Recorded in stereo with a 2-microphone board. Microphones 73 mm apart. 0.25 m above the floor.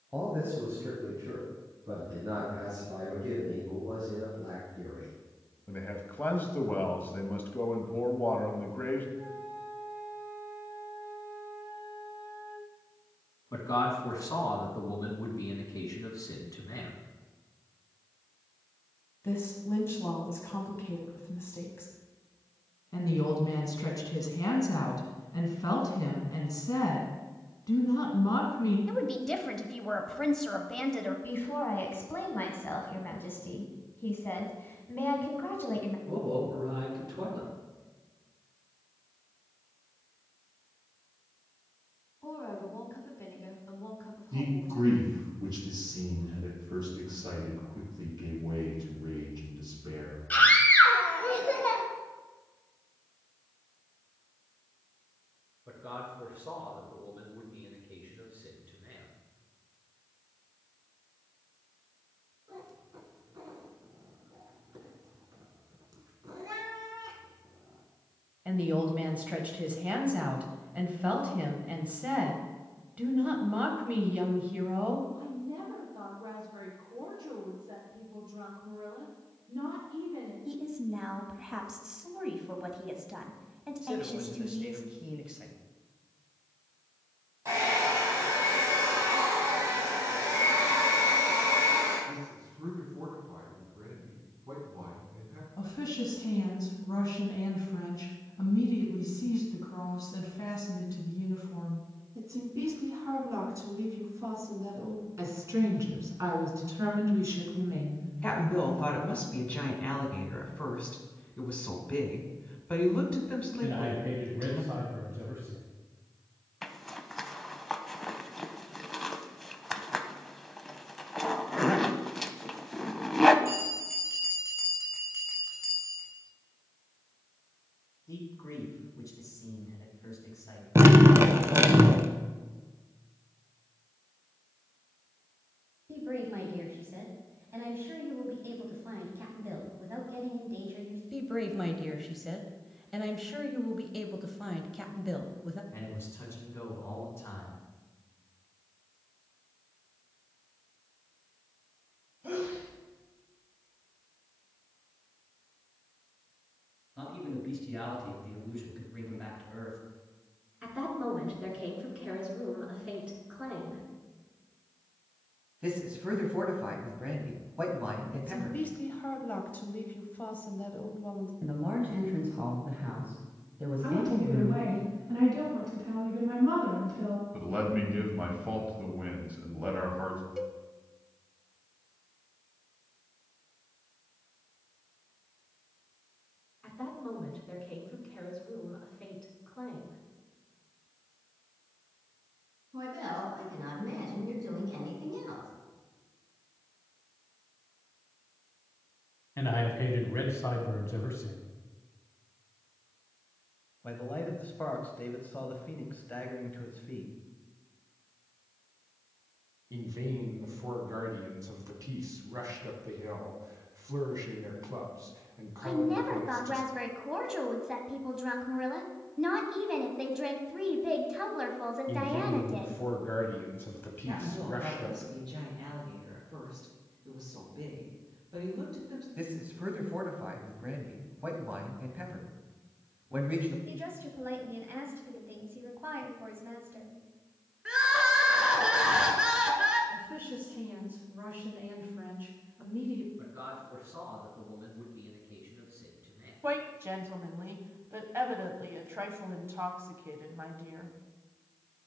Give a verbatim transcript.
All this was strictly true, but it did not pacify Megiddo, who was in a black fury. When they have cleansed the wells, they must go and pour water on the graves. But God foresaw that the woman would be an occasion of sin to man. This lynch law was complicated with mistakes. And the old man stretched his hands out and felt him and said, "Do not mock me." It would be different if you were a prince or a bandit or... Before I explain myself, Your Majesty, he said, may I congratulate Your... Well, override the toilet. Pour over one cup of vinegar and one cup of hot water. Deep grief, which this scene had at first excited, quickly gave way to rage and despair. But God foresaw that the woman would be an occasion of sin to man. And the old man stretched his hands out and felt him and said, "Do not mock me, young hero." I never thought raspberry cordial would set people drunk, Marilla. Not even if... He is now perhaps sorry for what he has done and Cyril anxious was in to a state use... of keen excitement. It's extremely fortified with brandy, white wine, and pepper. Officious hands, Russian and French, immediately seized the cross and fastened it to the uniform. It seemed beastly hard luck to leave you fossil that old. As strangers, I was determined we should remain. Captain Bill thought it must be a giant alligator at first. It was so big. But he looked at them sleepily. And I have hated red sideburns ever since. Deep grief, which this scene had at first excited. Be brave, my dear, she said, and I'm sure you will be able to find Captain Bill without getting in danger your... Be brave, my dear, she said, and I'm sure you will be able to find Captain Bill without... And it was touch and go all the time. Not even the bestiality of the illusion could bring him back to Earth. At that moment, there came from Kara's room a faint clang. This is further fortified with brandy, white wine, and pepper. It's beastly hard luck to leave you fast in that old woman's... In the large entrance hall of the house, there was ample room... I want to give it away, and I don't want to tell even my mother until... But let me give my fault to the winds, and let our hearts... At that moment, there came from Kara's room a faint clang. Why, Bill, I cannot imagine you're doing anything else. And I have hated red sideburns ever since. By the light of the sparks, David saw the phoenix staggering to its feet. In vain the four guardians of the peace rushed up the hill, flourishing their clubs and calling... I never thought to... raspberry cordial would set people drunk, Marilla. Not even if they drank three big tumblerfuls as in Diana vain, did. The four guardians of the peace Captain Bill rushed thought it up... must be a giant alligator at first. It was so big. But he looked at them... This is further fortified with brandy, white wine, and pepper. When reached the... He addressed her politely and asked for the things he required for his master. Officious hands, Russian and French, immediately... But God foresaw that the woman would be an occasion of sin to man. Quite gentlemanly, but evidently a trifle intoxicated, my dear.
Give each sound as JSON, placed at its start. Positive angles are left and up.
{"t": 0.1, "sound": "a man speaking", "side_deg": -15, "distance_m": 1.5}
{"t": 5.7, "sound": "a man speaking", "side_deg": 25, "distance_m": 1.1}
{"t": 9.2, "sound": "a flute", "side_deg": -40, "distance_m": 4.0}
{"t": 13.5, "sound": "a man speaking", "side_deg": 50, "distance_m": 1.9}
{"t": 19.2, "sound": "a woman speaking", "side_deg": 35, "distance_m": 1.7}
{"t": 22.9, "sound": "a woman speaking", "side_deg": 55, "distance_m": 2.5}
{"t": 28.9, "sound": "a woman speaking", "side_deg": 5, "distance_m": 1.0}
{"t": 31.2, "sound": "a woman speaking", "side_deg": 30, "distance_m": 1.5}
{"t": 36.1, "sound": "a man speaking", "side_deg": -65, "distance_m": 4.0}
{"t": 42.2, "sound": "a woman speaking", "side_deg": 35, "distance_m": 1.4}
{"t": 44.3, "sound": "a man speaking", "side_deg": -75, "distance_m": 4.5}
{"t": 50.3, "sound": "a scream", "side_deg": 20, "distance_m": 1.1}
{"t": 55.7, "sound": "a man speaking", "side_deg": -25, "distance_m": 3.5}
{"t": 62.5, "sound": "a cat meowing", "side_deg": -60, "distance_m": 1.3}
{"t": 68.5, "sound": "a woman speaking", "side_deg": -20, "distance_m": 1.3}
{"t": 75.1, "sound": "a woman speaking", "side_deg": -75, "distance_m": 3.5}
{"t": 80.5, "sound": "a woman speaking", "side_deg": -10, "distance_m": 1.3}
{"t": 83.8, "sound": "a man speaking", "side_deg": -10, "distance_m": 1.4}
{"t": 87.5, "sound": "a hair dryer", "side_deg": -45, "distance_m": 4.0}
{"t": 92.1, "sound": "a man speaking", "side_deg": -55, "distance_m": 2.5}
{"t": 95.6, "sound": "a woman speaking", "side_deg": 50, "distance_m": 2.5}
{"t": 102.2, "sound": "a woman speaking", "side_deg": -45, "distance_m": 2.5}
{"t": 105.2, "sound": "a woman speaking", "side_deg": -45, "distance_m": 2.0}
{"t": 108.2, "sound": "a woman speaking", "side_deg": 15, "distance_m": 1.5}
{"t": 113.6, "sound": "a man speaking", "side_deg": -40, "distance_m": 1.4}
{"t": 116.6, "sound": "a zipper", "side_deg": 0, "distance_m": 0.5}
{"t": 123.5, "sound": "a bell", "side_deg": -50, "distance_m": 3.0}
{"t": 128.1, "sound": "a man speaking", "side_deg": 50, "distance_m": 2.0}
{"t": 130.8, "sound": "dripping", "side_deg": -40, "distance_m": 0.5}
{"t": 135.9, "sound": "a woman speaking", "side_deg": -35, "distance_m": 1.7}
{"t": 141.1, "sound": "a woman speaking", "side_deg": 0, "distance_m": 1.0}
{"t": 145.7, "sound": "a man speaking", "side_deg": 35, "distance_m": 2.5}
{"t": 152.2, "sound": "a sneeze", "side_deg": -25, "distance_m": 1.4}
{"t": 157.0, "sound": "a man speaking", "side_deg": 5, "distance_m": 3.5}
{"t": 160.6, "sound": "a woman speaking", "side_deg": -15, "distance_m": 3.5}
{"t": 165.6, "sound": "a man speaking", "side_deg": -15, "distance_m": 1.5}
{"t": 168.1, "sound": "a woman speaking", "side_deg": 25, "distance_m": 1.0}
{"t": 171.4, "sound": "a man speaking", "side_deg": -25, "distance_m": 1.2}
{"t": 173.8, "sound": "a woman speaking", "side_deg": -60, "distance_m": 2.5}
{"t": 177.3, "sound": "a man speaking", "side_deg": -20, "distance_m": 1.4}
{"t": 180.4, "sound": "a cowbell", "side_deg": -5, "distance_m": 0.7}
{"t": 186.6, "sound": "a woman speaking", "side_deg": 10, "distance_m": 3.0}
{"t": 192.7, "sound": "a woman speaking", "side_deg": -60, "distance_m": 3.5}
{"t": 199.4, "sound": "a man speaking", "side_deg": 40, "distance_m": 1.4}
{"t": 203.8, "sound": "a man speaking", "side_deg": 25, "distance_m": 1.1}
{"t": 209.7, "sound": "a man speaking", "side_deg": -50, "distance_m": 1.7}
{"t": 215.6, "sound": "a woman speaking", "side_deg": -10, "distance_m": 1.3}
{"t": 221.9, "sound": "a man speaking", "side_deg": 30, "distance_m": 1.1}
{"t": 224.1, "sound": "a woman speaking", "side_deg": -70, "distance_m": 4.0}
{"t": 229.2, "sound": "a man speaking", "side_deg": -20, "distance_m": 1.1}
{"t": 233.7, "sound": "a woman speaking", "side_deg": -30, "distance_m": 1.5}
{"t": 237.7, "sound": "crying", "side_deg": -10, "distance_m": 1.2}
{"t": 239.9, "sound": "a woman speaking", "side_deg": -25, "distance_m": 2.5}
{"t": 243.2, "sound": "a man speaking", "side_deg": -35, "distance_m": 3.5}
{"t": 246.4, "sound": "a woman speaking", "side_deg": -35, "distance_m": 1.1}